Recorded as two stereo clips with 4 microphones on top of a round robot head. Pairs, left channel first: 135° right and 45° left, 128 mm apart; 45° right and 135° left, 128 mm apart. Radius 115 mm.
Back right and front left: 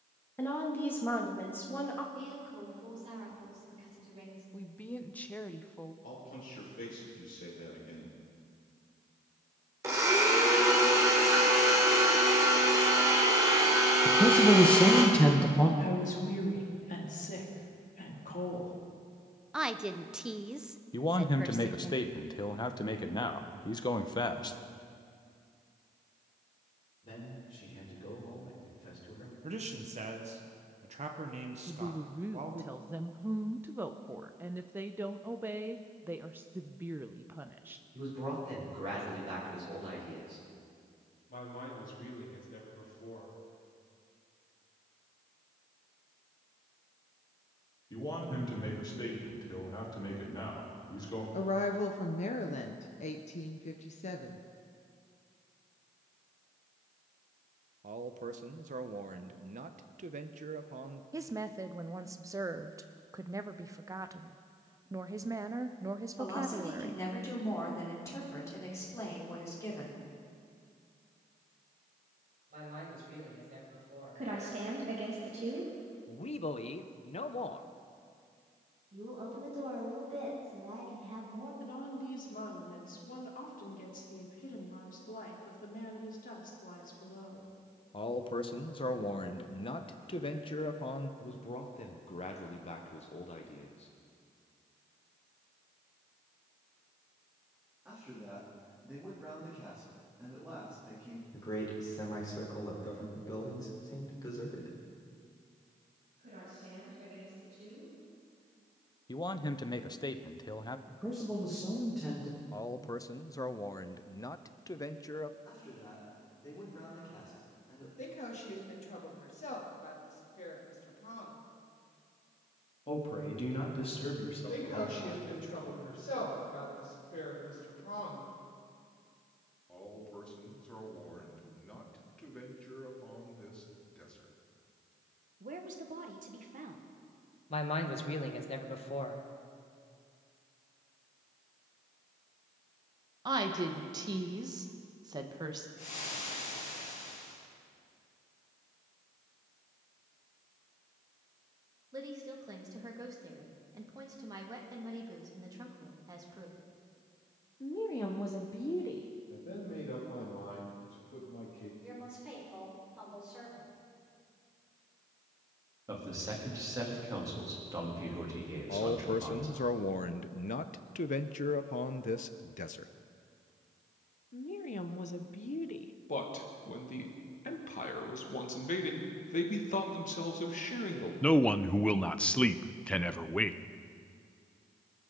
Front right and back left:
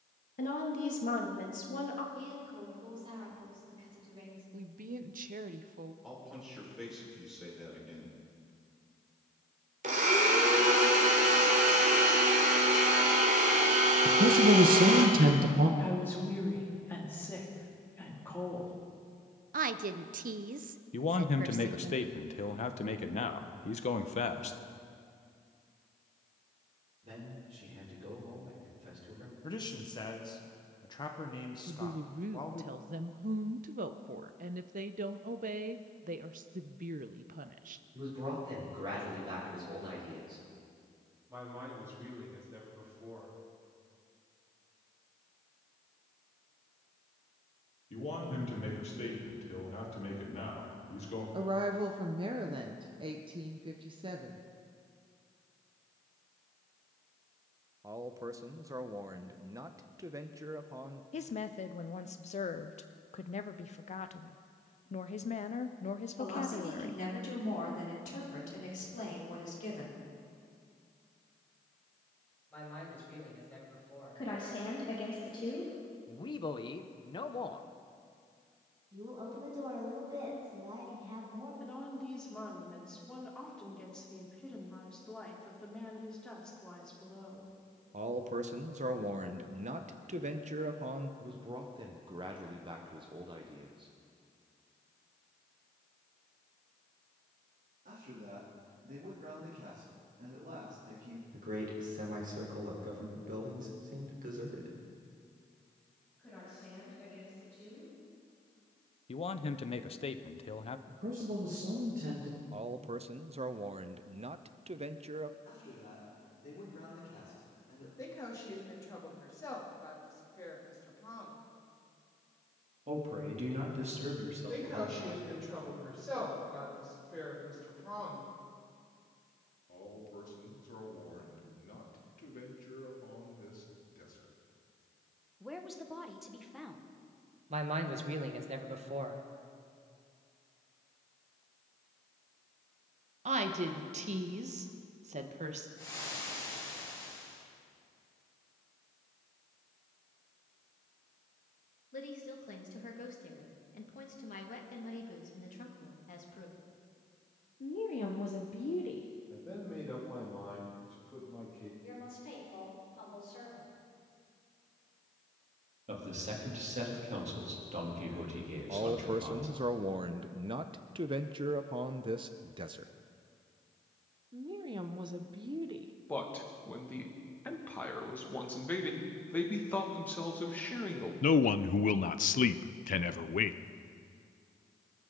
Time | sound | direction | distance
0.4 | a woman speaking | 65° right | 2.5 m
2.1 | a woman speaking | 90° left | 7.5 m
4.5 | a woman speaking | 145° left | 0.8 m
6.0 | a man speaking | 135° right | 4.5 m
9.8 | a blender | 110° left | 1.6 m
14.1 | a man speaking | 140° left | 1.0 m
15.8 | a woman speaking | 120° right | 2.5 m
19.5 | a woman speaking | 125° left | 0.6 m
20.9 | a man speaking | 80° right | 0.9 m
27.0 | a man speaking | straight behind | 5.5 m
29.4 | a man speaking | 15° left | 1.3 m
31.7 | a woman speaking | 120° left | 0.5 m
37.9 | a man speaking | 85° left | 7 m
41.3 | a man speaking | 150° right | 3.5 m
47.9 | a man speaking | 80° right | 3.5 m
51.3 | a woman speaking | 170° right | 0.8 m
57.8 | a man speaking | 70° left | 0.8 m
61.1 | a woman speaking | 20° right | 0.6 m
66.2 | a woman speaking | 70° right | 3.5 m
72.5 | a man speaking | 35° left | 8 m
74.2 | a woman speaking | 10° left | 2.5 m
76.1 | a man speaking | 100° right | 0.9 m
78.9 | a woman speaking | 80° left | 7.5 m
81.6 | a woman speaking | 125° right | 3.5 m
87.9 | a man speaking | 170° left | 0.9 m
91.2 | a man speaking | 170° right | 1.1 m
97.8 | a man speaking | 120° left | 3 m
101.3 | a man speaking | 160° left | 4 m
106.2 | a woman speaking | 35° left | 7.5 m
109.1 | a man speaking | 80° right | 0.8 m
110.9 | a man speaking | 130° left | 2 m
112.5 | a man speaking | 165° left | 0.8 m
115.5 | a man speaking | 75° right | 5 m
118.0 | a woman speaking | 110° right | 3 m
122.9 | a man speaking | 175° left | 2.5 m
124.5 | a woman speaking | 130° right | 5 m
129.7 | a man speaking | 55° right | 3 m
135.4 | a woman speaking | 50° left | 1.5 m
137.5 | a man speaking | straight behind | 1.2 m
143.2 | a woman speaking | 105° left | 1.2 m
145.8 | frying | 110° right | 4 m
151.9 | a woman speaking | 20° right | 2 m
157.6 | a woman speaking | 75° right | 1.0 m
159.3 | a man speaking | 125° right | 2.5 m
161.8 | a woman speaking | 40° right | 4.5 m
165.9 | a man speaking | 105° left | 3 m
168.7 | a man speaking | 170° right | 0.5 m
174.3 | a woman speaking | 165° right | 0.8 m
176.1 | a man speaking | 120° right | 1.9 m
181.2 | a man speaking | 55° right | 0.6 m